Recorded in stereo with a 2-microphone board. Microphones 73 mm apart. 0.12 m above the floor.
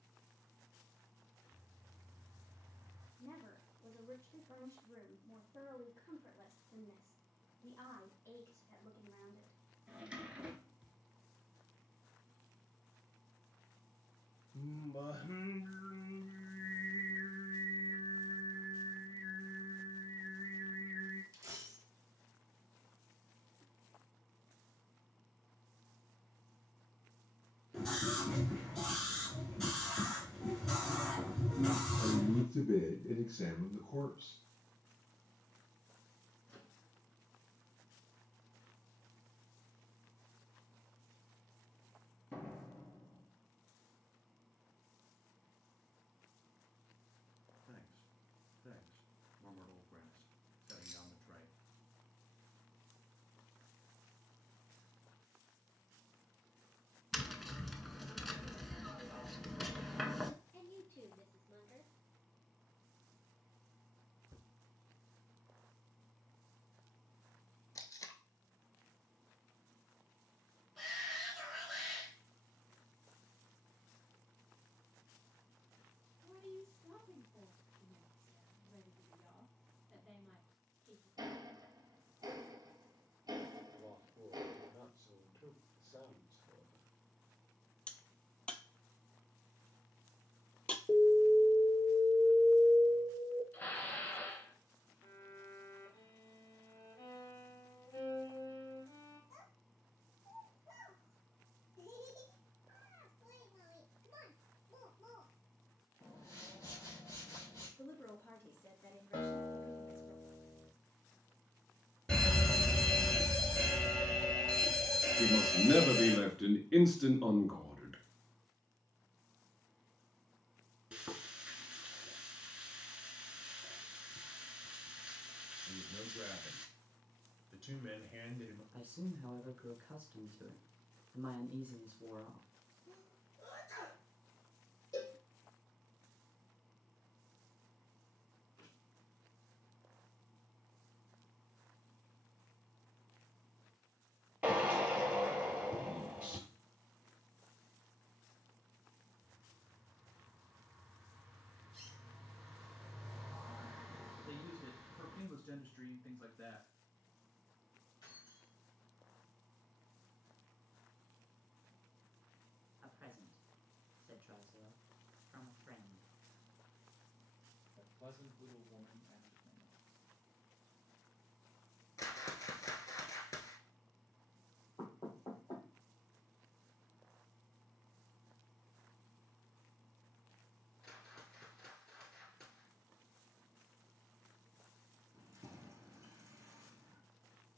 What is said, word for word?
Never was a richly furnished room more thoroughly comfortless than this. The eye ached at looking round it. I moved to bed and examined the corpse. Thanks, thanks, murmured old Grass, setting down the tray. And you too, Missus Munter. What are you stopping for? He asked, ready to be off, that they might take you. What for? Not so interpret the sounds, however. The Liberal Party said that in Russia voting is for... He must never be left an instant unguarded. There was no grabbing. The two men handed him... I soon, however, grew accustomed to it, and my uneasiness wore off. They used it for painless dentistry and things like that. A present, said Trisdale, from a friend. A pleasant little woman answered my knock.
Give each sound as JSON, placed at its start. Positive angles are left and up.
{"t": 1.5, "sound": "a bird", "side_deg": -40, "distance_m": 1.0}
{"t": 3.2, "sound": "a woman speaking", "side_deg": 35, "distance_m": 2.5}
{"t": 9.9, "sound": "a drawer", "side_deg": -15, "distance_m": 0.8}
{"t": 14.5, "sound": "singing", "side_deg": 60, "distance_m": 0.7}
{"t": 21.3, "sound": "a dropped coin", "side_deg": -45, "distance_m": 0.9}
{"t": 27.7, "sound": "a scream", "side_deg": 5, "distance_m": 1.5}
{"t": 32.0, "sound": "a man speaking", "side_deg": 45, "distance_m": 2.5}
{"t": 36.5, "sound": "a microwave", "side_deg": 20, "distance_m": 1.6}
{"t": 42.3, "sound": "a door slam", "side_deg": 25, "distance_m": 2.0}
{"t": 47.7, "sound": "a man speaking", "side_deg": 15, "distance_m": 1.1}
{"t": 50.7, "sound": "keys jangling", "side_deg": -10, "distance_m": 0.8}
{"t": 57.1, "sound": "tapping", "side_deg": 0, "distance_m": 0.5}
{"t": 60.5, "sound": "a woman speaking", "side_deg": 25, "distance_m": 2.5}
{"t": 64.3, "sound": "a thud", "side_deg": -45, "distance_m": 0.8}
{"t": 67.8, "sound": "tape being pulled", "side_deg": 55, "distance_m": 0.6}
{"t": 70.8, "sound": "a shout", "side_deg": 0, "distance_m": 1.6}
{"t": 76.2, "sound": "a woman speaking", "side_deg": 5, "distance_m": 1.9}
{"t": 81.2, "sound": "ticking", "side_deg": -65, "distance_m": 0.8}
{"t": 83.7, "sound": "a man speaking", "side_deg": 55, "distance_m": 3.5}
{"t": 87.9, "sound": "a crack", "side_deg": 15, "distance_m": 0.5}
{"t": 90.9, "sound": "an alarm", "side_deg": 30, "distance_m": 1.5}
{"t": 93.5, "sound": "dishes clattering", "side_deg": 30, "distance_m": 0.9}
{"t": 95.0, "sound": "a violin", "side_deg": 65, "distance_m": 3.0}
{"t": 99.3, "sound": "a child speaking", "side_deg": 40, "distance_m": 2.5}
{"t": 106.0, "sound": "a whoosh", "side_deg": 55, "distance_m": 3.0}
{"t": 107.8, "sound": "a woman speaking", "side_deg": 30, "distance_m": 1.9}
{"t": 109.1, "sound": "a guitar", "side_deg": 80, "distance_m": 3.0}
{"t": 112.1, "sound": "a fire alarm", "side_deg": 15, "distance_m": 2.0}
{"t": 115.2, "sound": "a man speaking", "side_deg": 0, "distance_m": 1.4}
{"t": 120.9, "sound": "frying", "side_deg": -15, "distance_m": 0.8}
{"t": 125.7, "sound": "a man speaking", "side_deg": -5, "distance_m": 1.8}
{"t": 128.7, "sound": "a man speaking", "side_deg": -25, "distance_m": 1.2}
{"t": 132.9, "sound": "a sneeze", "side_deg": 50, "distance_m": 2.0}
{"t": 134.9, "sound": "a cowbell", "side_deg": 60, "distance_m": 3.0}
{"t": 138.6, "sound": "writing", "side_deg": 70, "distance_m": 3.0}
{"t": 144.4, "sound": "a drill", "side_deg": -20, "distance_m": 1.4}
{"t": 149.2, "sound": "a bird", "side_deg": -5, "distance_m": 1.6}
{"t": 154.2, "sound": "a man speaking", "side_deg": 25, "distance_m": 1.7}
{"t": 158.0, "sound": "keys jangling", "side_deg": 65, "distance_m": 2.5}
{"t": 162.8, "sound": "a man speaking", "side_deg": -25, "distance_m": 1.1}
{"t": 167.8, "sound": "a man speaking", "side_deg": 45, "distance_m": 3.0}
{"t": 172.0, "sound": "a whoosh", "side_deg": 50, "distance_m": 0.9}
{"t": 174.8, "sound": "knocking", "side_deg": 60, "distance_m": 2.0}
{"t": 180.8, "sound": "a whoosh", "side_deg": 10, "distance_m": 1.9}
{"t": 185.1, "sound": "keys jangling", "side_deg": -45, "distance_m": 1.3}